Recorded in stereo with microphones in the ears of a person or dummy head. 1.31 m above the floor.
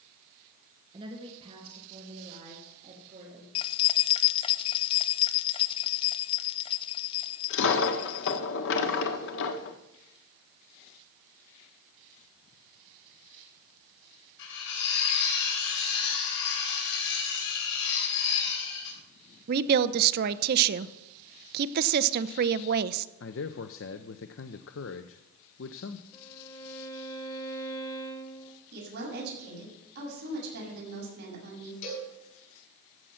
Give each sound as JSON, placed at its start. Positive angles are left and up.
{"t": 0.9, "sound": "a woman speaking", "side_deg": -30, "distance_m": 1.5}
{"t": 3.5, "sound": "keys jangling", "side_deg": 25, "distance_m": 0.6}
{"t": 7.5, "sound": "a dropped coin", "side_deg": 65, "distance_m": 1.3}
{"t": 14.4, "sound": "cutlery clinking", "side_deg": 65, "distance_m": 4.5}
{"t": 19.5, "sound": "a woman speaking", "side_deg": -60, "distance_m": 0.7}
{"t": 23.2, "sound": "a man speaking", "side_deg": 65, "distance_m": 0.6}
{"t": 26.1, "sound": "a violin", "side_deg": 25, "distance_m": 1.0}
{"t": 28.7, "sound": "a woman speaking", "side_deg": -65, "distance_m": 7.5}
{"t": 31.8, "sound": "a cowbell", "side_deg": 40, "distance_m": 6.0}